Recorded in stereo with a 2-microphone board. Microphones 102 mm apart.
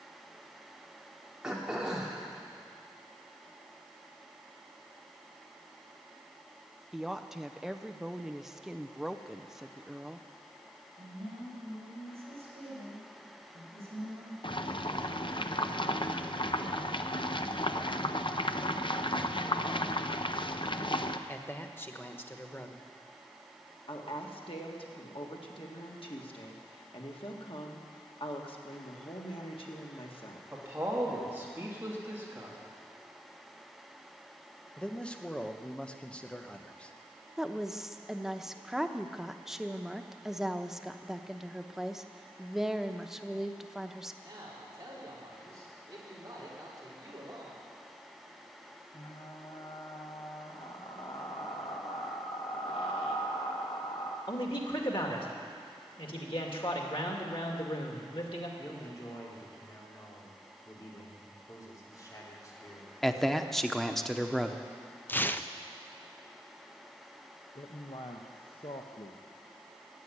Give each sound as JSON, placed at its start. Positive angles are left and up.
{"t": 1.4, "sound": "throat clearing", "side_deg": -5, "distance_m": 2.0}
{"t": 6.9, "sound": "a woman speaking", "side_deg": -5, "distance_m": 0.7}
{"t": 11.0, "sound": "a woman speaking", "side_deg": -70, "distance_m": 6.0}
{"t": 14.4, "sound": "boiling", "side_deg": 55, "distance_m": 0.6}
{"t": 21.3, "sound": "a man speaking", "side_deg": 20, "distance_m": 1.1}
{"t": 23.9, "sound": "a woman speaking", "side_deg": 60, "distance_m": 1.7}
{"t": 30.5, "sound": "a man speaking", "side_deg": -20, "distance_m": 3.0}
{"t": 34.8, "sound": "a man speaking", "side_deg": 10, "distance_m": 0.9}
{"t": 37.4, "sound": "a woman speaking", "side_deg": -5, "distance_m": 0.8}
{"t": 44.2, "sound": "a man speaking", "side_deg": -30, "distance_m": 4.5}
{"t": 48.9, "sound": "frying", "side_deg": 70, "distance_m": 2.0}
{"t": 54.3, "sound": "a man speaking", "side_deg": 55, "distance_m": 2.5}
{"t": 58.6, "sound": "a man speaking", "side_deg": 35, "distance_m": 3.0}
{"t": 63.0, "sound": "a man speaking", "side_deg": 0, "distance_m": 0.9}
{"t": 65.1, "sound": "tearing paper", "side_deg": 20, "distance_m": 0.5}
{"t": 67.5, "sound": "a man speaking", "side_deg": 70, "distance_m": 0.8}